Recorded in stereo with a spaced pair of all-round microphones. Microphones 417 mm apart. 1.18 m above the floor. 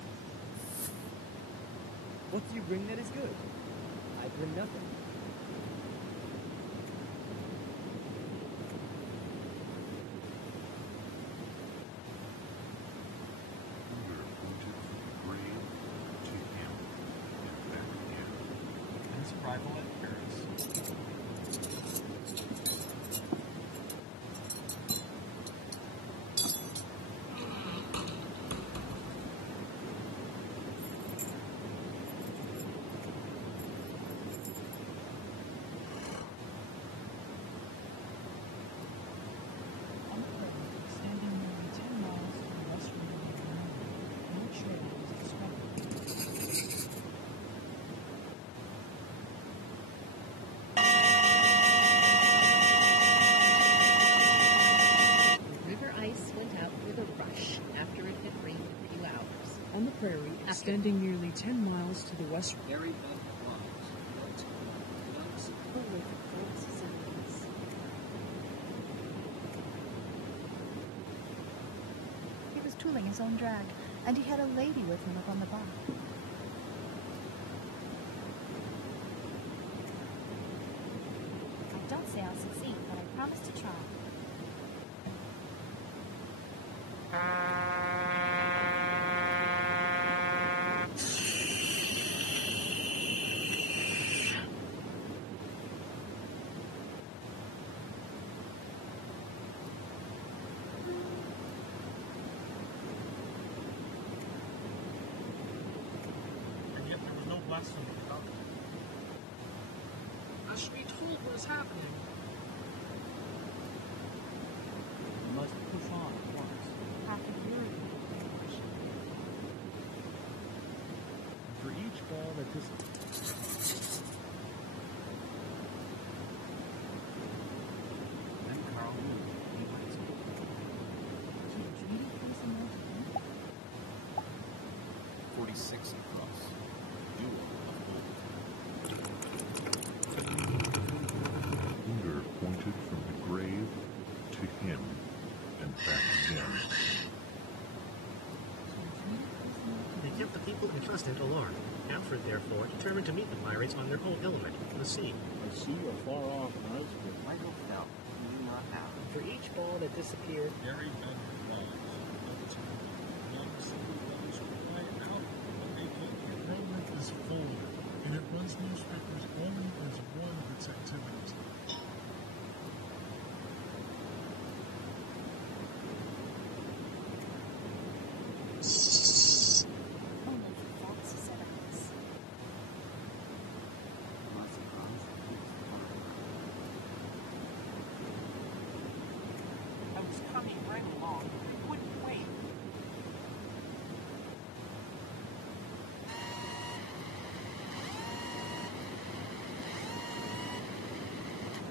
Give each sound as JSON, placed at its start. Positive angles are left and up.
{"t": 0.6, "sound": "a whoosh", "side_deg": 75}
{"t": 2.3, "sound": "a man speaking", "side_deg": -25}
{"t": 13.9, "sound": "a man speaking", "side_deg": -55}
{"t": 19.1, "sound": "a man speaking", "side_deg": 90}
{"t": 20.6, "sound": "cutlery clinking", "side_deg": -40}
{"t": 27.3, "sound": "a squeak", "side_deg": -40}
{"t": 30.8, "sound": "keys jangling", "side_deg": -25}
{"t": 35.8, "sound": "breathing", "side_deg": 55}
{"t": 40.1, "sound": "a woman speaking", "side_deg": -65}
{"t": 45.8, "sound": "writing", "side_deg": -40}
{"t": 50.8, "sound": "an alarm", "side_deg": -15}
{"t": 55.5, "sound": "a woman speaking", "side_deg": -20}
{"t": 59.7, "sound": "a woman speaking", "side_deg": 20}
{"t": 62.6, "sound": "a man speaking", "side_deg": -35}
{"t": 65.7, "sound": "a woman speaking", "side_deg": -25}
{"t": 72.5, "sound": "a woman speaking", "side_deg": -75}
{"t": 75.9, "sound": "a thud", "side_deg": -15}
{"t": 81.7, "sound": "a woman speaking", "side_deg": 90}
{"t": 85.1, "sound": "a guitar", "side_deg": 70}
{"t": 87.1, "sound": "a trumpet", "side_deg": -25}
{"t": 91.0, "sound": "a hiss", "side_deg": 35}
{"t": 100.8, "sound": "a piano", "side_deg": 35}
{"t": 106.8, "sound": "a man speaking", "side_deg": -65}
{"t": 110.5, "sound": "a woman speaking", "side_deg": -40}
{"t": 115.2, "sound": "a man speaking", "side_deg": 65}
{"t": 117.0, "sound": "a woman speaking", "side_deg": -50}
{"t": 121.4, "sound": "a man speaking", "side_deg": 0}
{"t": 122.8, "sound": "writing", "side_deg": 55}
{"t": 128.5, "sound": "a man speaking", "side_deg": -80}
{"t": 131.5, "sound": "a woman speaking", "side_deg": 65}
{"t": 133.2, "sound": "a pop", "side_deg": 20}
{"t": 135.3, "sound": "a man speaking", "side_deg": -50}
{"t": 138.8, "sound": "dripping", "side_deg": 45}
{"t": 141.8, "sound": "a man speaking", "side_deg": 0}
{"t": 145.8, "sound": "a shout", "side_deg": -35}
{"t": 148.7, "sound": "a woman speaking", "side_deg": -60}
{"t": 150.0, "sound": "a man speaking", "side_deg": 35}
{"t": 155.4, "sound": "a man speaking", "side_deg": 15}
{"t": 157.2, "sound": "a man speaking", "side_deg": -65}
{"t": 159.0, "sound": "a man speaking", "side_deg": -20}
{"t": 160.6, "sound": "a man speaking", "side_deg": -30}
{"t": 166.5, "sound": "a man speaking", "side_deg": -35}
{"t": 171.7, "sound": "a cowbell", "side_deg": -75}
{"t": 178.6, "sound": "a rattle", "side_deg": -75}
{"t": 180.3, "sound": "a woman speaking", "side_deg": 80}
{"t": 184.3, "sound": "a man speaking", "side_deg": 45}
{"t": 189.9, "sound": "a woman speaking", "side_deg": -70}
{"t": 196.1, "sound": "a phone buzzing", "side_deg": -55}